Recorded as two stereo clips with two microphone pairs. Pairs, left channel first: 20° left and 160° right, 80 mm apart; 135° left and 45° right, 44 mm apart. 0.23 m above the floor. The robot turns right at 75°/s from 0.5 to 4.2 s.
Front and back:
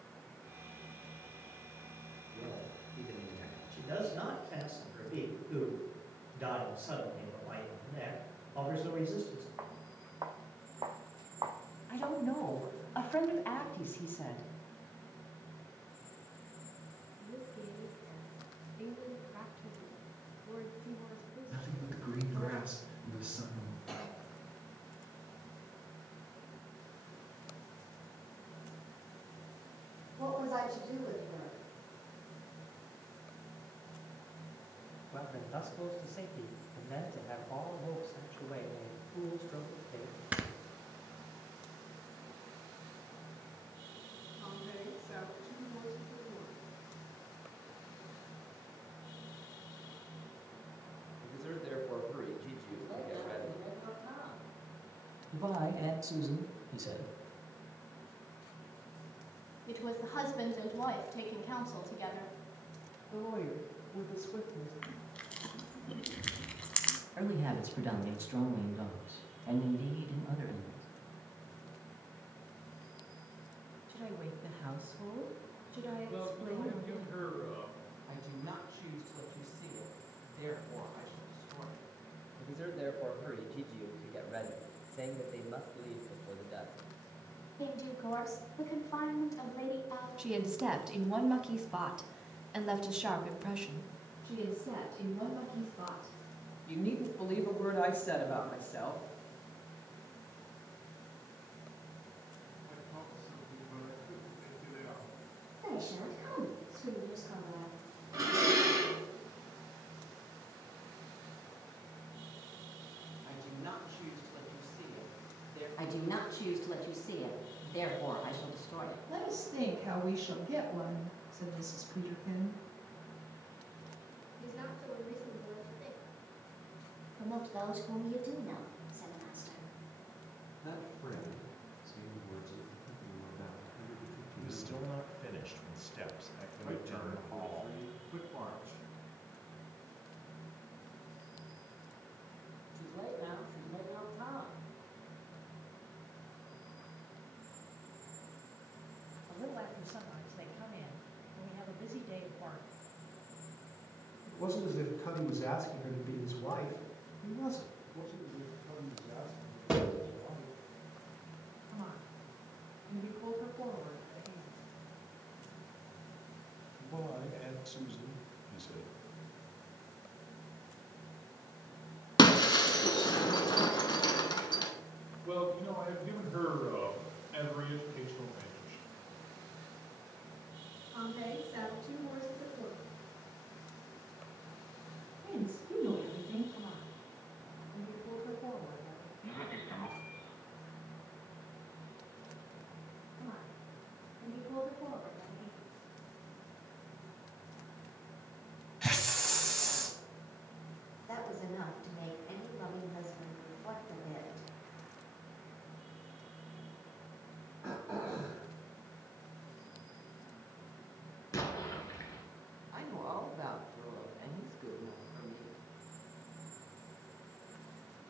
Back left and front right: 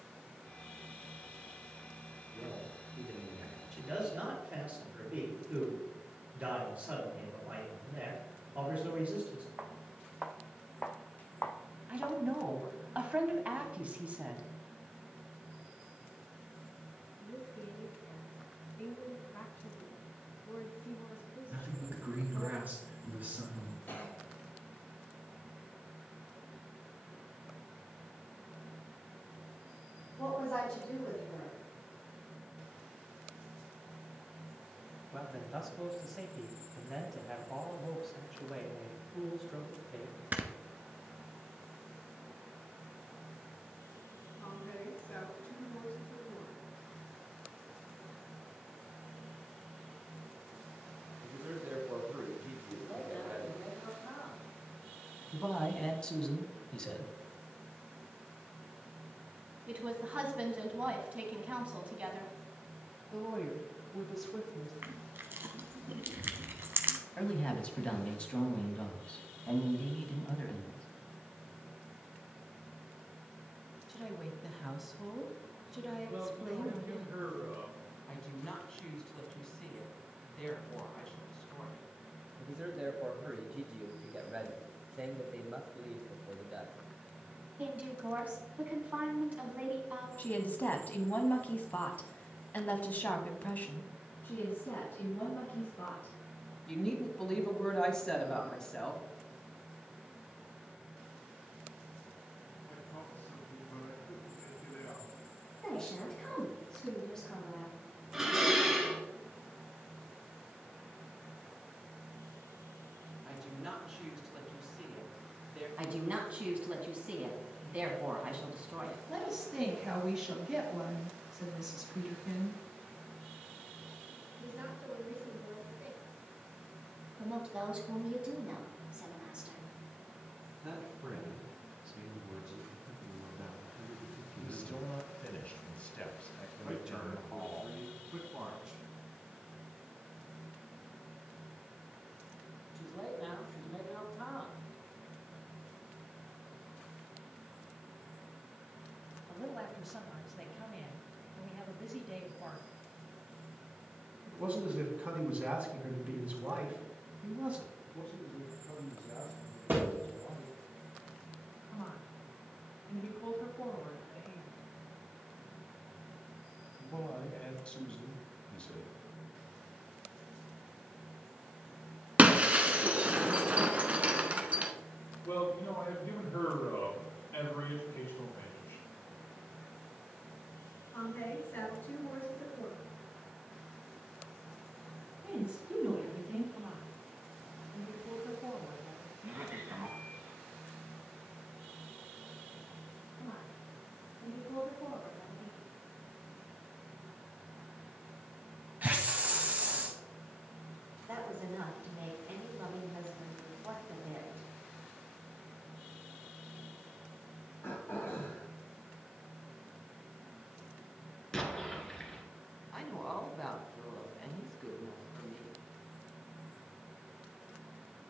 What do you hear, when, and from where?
2.3 s a man speaking: 115° right, 3 m; by 3.6 s 20° right, 3 m
3.7 s a man speaking: 130° right, 4.5 m; by 9.5 s 95° right, 4.5 m
9.6 s footsteps: 105° right, 1.1 m; by 12.7 s 155° left, 1.8 m
11.9 s a woman speaking: 15° right, 1.3 m
17.2 s a woman speaking: 135° left, 2 m
21.5 s a man speaking: 90° right, 3.5 m
23.9 s a cough: 105° left, 3.5 m
30.2 s a woman speaking: 165° right, 3.5 m
35.1 s a man speaking: 50° left, 1.2 m
40.3 s snoring: 90° right, 0.8 m
44.4 s a woman speaking: 115° left, 2 m
51.2 s a man speaking: 65° right, 1.5 m
52.7 s a man speaking: 170° right, 4.5 m
55.3 s a man speaking: 160° right, 1.6 m
59.7 s a woman speaking: straight ahead, 2.0 m
63.1 s a woman speaking: 55° left, 1.2 m
64.8 s crushing: 50° right, 0.7 m
67.2 s a man speaking: 170° left, 1.7 m
73.9 s a woman speaking: 125° right, 1.0 m
76.1 s a man speaking: 65° right, 3 m
78.1 s a woman speaking: 155° right, 1.7 m
82.4 s a man speaking: 75° right, 0.9 m
87.6 s a woman speaking: straight ahead, 1.8 m
90.2 s a woman speaking: 125° left, 1.2 m
94.2 s a woman speaking: 160° left, 3 m
96.7 s a woman speaking: 75° left, 1.8 m
102.7 s a man speaking: 120° left, 2.5 m
105.6 s a woman speaking: 155° right, 1.4 m
108.1 s dishes clattering: 120° right, 1.8 m
113.2 s a woman speaking: 120° right, 3 m
115.8 s a woman speaking: straight ahead, 2 m
119.1 s a woman speaking: 120° right, 3.5 m
124.4 s a woman speaking: 85° right, 4 m
127.2 s a woman speaking: 100° right, 2 m
130.6 s a man speaking: 5° left, 1.7 m
134.4 s a man speaking: 120° left, 1.3 m
136.6 s a man speaking: 110° right, 2 m
142.8 s a man speaking: 130° right, 2.5 m
149.3 s a man speaking: 130° right, 1.1 m
154.3 s a man speaking: 5° right, 2 m
157.8 s a man speaking: 175° right, 4.5 m
159.7 s a thud: 80° right, 3.5 m
161.7 s a woman speaking: 165° right, 2.5 m
166.8 s a man speaking: 100° left, 1.5 m
172.2 s breaking glass: 15° left, 0.9 m
175.2 s a man speaking: 145° left, 4.5 m
180.9 s a woman speaking: 170° left, 4 m
185.2 s a woman speaking: 95° right, 2.5 m
186.6 s a woman speaking: 30° left, 3 m
189.2 s a man speaking: 35° right, 2.0 m
193.2 s a woman speaking: 140° left, 3.5 m
198.8 s a hiss: 60° right, 1.2 m
201.1 s a woman speaking: 20° right, 2.5 m
207.6 s throat clearing: 150° left, 4.5 m
211.3 s an explosion: 65° left, 1.8 m
212.7 s a woman speaking: 140° right, 1.5 m